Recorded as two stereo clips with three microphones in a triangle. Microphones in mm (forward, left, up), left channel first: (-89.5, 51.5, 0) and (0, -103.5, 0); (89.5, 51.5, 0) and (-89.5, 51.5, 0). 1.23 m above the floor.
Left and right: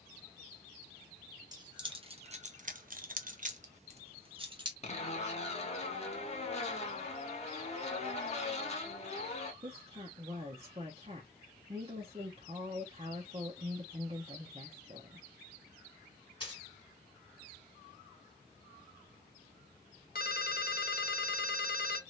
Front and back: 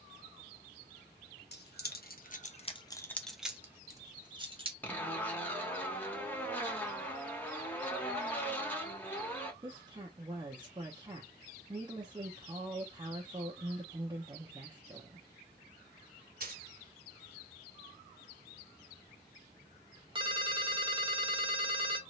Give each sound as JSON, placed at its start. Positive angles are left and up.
{"t": 1.5, "sound": "keys jangling", "azimuth_deg": 5, "distance_m": 0.8}
{"t": 4.8, "sound": "a zipper", "azimuth_deg": 80, "distance_m": 1.0}
{"t": 9.6, "sound": "a woman speaking", "azimuth_deg": -115, "distance_m": 0.8}
{"t": 16.4, "sound": "a dropped coin", "azimuth_deg": 175, "distance_m": 1.4}
{"t": 20.1, "sound": "a ringtone", "azimuth_deg": 120, "distance_m": 0.7}